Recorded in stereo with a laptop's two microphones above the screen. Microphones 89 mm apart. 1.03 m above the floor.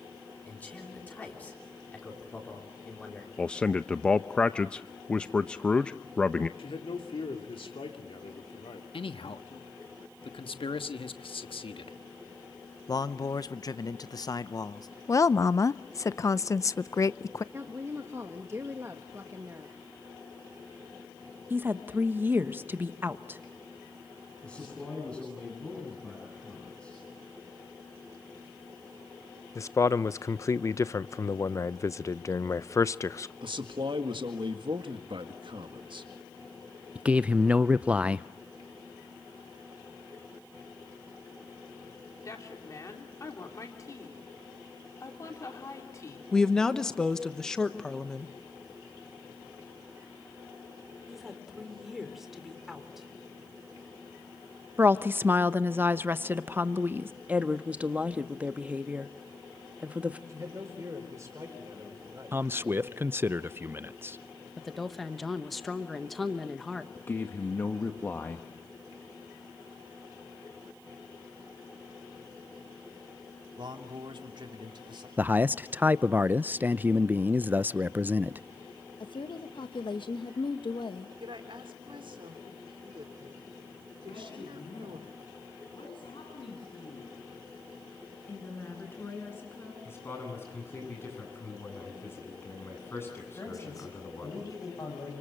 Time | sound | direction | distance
0.5 | a man speaking | 20° left (ahead or behind) | 3.5 m
3.4 | a man speaking | 10° left (ahead or behind) | 0.7 m
6.6 | a man speaking | 85° left | 2.5 m
8.9 | a man speaking | 85° left | 1.3 m
12.9 | a man speaking | 45° left (ahead or behind) | 0.8 m
15.1 | a woman speaking | 35° left (ahead or behind) | 0.6 m
17.5 | a woman speaking | 30° right (ahead or behind) | 1.6 m
21.5 | a woman speaking | 25° right (ahead or behind) | 1.4 m
24.4 | a man speaking | 10° left (ahead or behind) | 9 m
29.6 | a man speaking | 35° left (ahead or behind) | 0.5 m
33.4 | a man speaking | 70° right (ahead or behind) | 1.8 m
37.0 | a man speaking | 15° right (ahead or behind) | 0.5 m
42.2 | a woman speaking | 35° left (ahead or behind) | 3 m
46.3 | a woman speaking | 5° left (ahead or behind) | 1.1 m
51.1 | a woman speaking | 5° right (ahead or behind) | 3.5 m
54.8 | a woman speaking | 25° right (ahead or behind) | 0.7 m
57.3 | a woman speaking | 15° right (ahead or behind) | 1.3 m
60.3 | a man speaking | 35° right (ahead or behind) | 4 m
62.3 | a man speaking | 25° right (ahead or behind) | 0.5 m
64.6 | a woman speaking | centre (ahead or behind) | 1.1 m
67.0 | a man speaking | 25° left (ahead or behind) | 1.9 m
73.6 | a man speaking | 60° right (ahead or behind) | 2.5 m
75.2 | a man speaking | 20° right (ahead or behind) | 0.6 m
79.0 | a woman speaking | 65° left (ahead or behind) | 1.5 m
81.2 | a woman speaking | 70° right (ahead or behind) | 3.5 m
84.0 | a man speaking | 70° left (ahead or behind) | 9 m
88.3 | a woman speaking | 25° left (ahead or behind) | 9.5 m
89.8 | a man speaking | 25° left (ahead or behind) | 9 m
93.4 | a man speaking | 40° left (ahead or behind) | 8.5 m